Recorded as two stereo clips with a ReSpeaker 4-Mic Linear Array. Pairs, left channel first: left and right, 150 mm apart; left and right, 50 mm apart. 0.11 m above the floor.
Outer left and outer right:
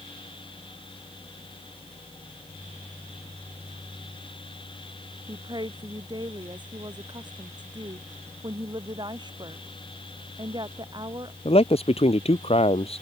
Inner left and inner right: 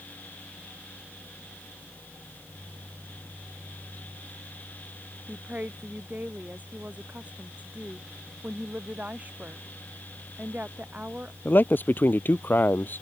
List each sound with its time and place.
5.3 s a woman speaking: 30° right (ahead or behind)
11.4 s a man speaking: 45° left (ahead or behind)